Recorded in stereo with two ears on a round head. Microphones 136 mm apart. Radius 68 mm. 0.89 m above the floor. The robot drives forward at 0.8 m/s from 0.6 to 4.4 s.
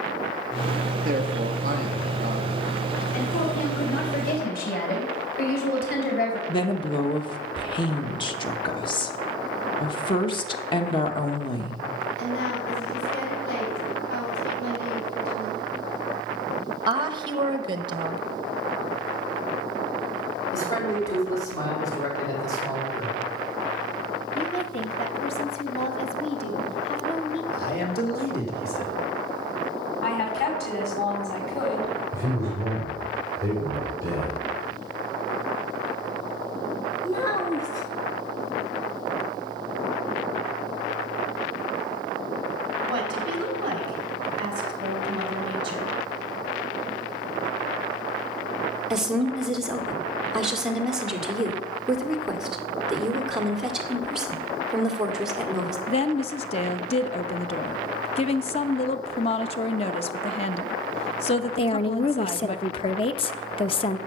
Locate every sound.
1.0 s a man speaking: 60° right (ahead or behind), 1.6 m; by 2.9 s 40° right (ahead or behind), 2 m
3.1 s a woman speaking: 50° left (ahead or behind), 5 m; by 6.4 s 60° left (ahead or behind), 4.5 m
6.5 s a woman speaking: 30° left (ahead or behind), 1.1 m
12.2 s a woman speaking: 75° left (ahead or behind), 6.5 m
16.9 s a woman speaking: 30° right (ahead or behind), 1.0 m
20.5 s a man speaking: 25° left (ahead or behind), 4.5 m
24.3 s a woman speaking: 40° left (ahead or behind), 1.4 m
27.5 s a man speaking: 70° left (ahead or behind), 2.5 m
30.0 s a woman speaking: 80° left, 7.5 m
32.1 s a man speaking: 20° right (ahead or behind), 4 m
37.0 s a child speaking: 25° left (ahead or behind), 1.0 m
42.8 s a woman speaking: 35° right (ahead or behind), 3.5 m
48.9 s a woman speaking: 5° right (ahead or behind), 1.9 m
55.9 s a woman speaking: 40° left (ahead or behind), 0.7 m
61.6 s a woman speaking: 35° left (ahead or behind), 0.6 m